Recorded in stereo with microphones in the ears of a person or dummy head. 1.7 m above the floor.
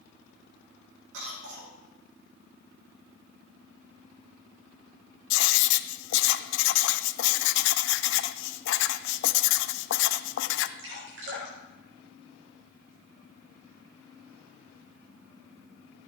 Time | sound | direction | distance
1.1 | a cough | 85° right | 3 m
5.3 | writing | 65° left (ahead or behind) | 0.5 m
10.8 | dripping | 70° right (ahead or behind) | 4.5 m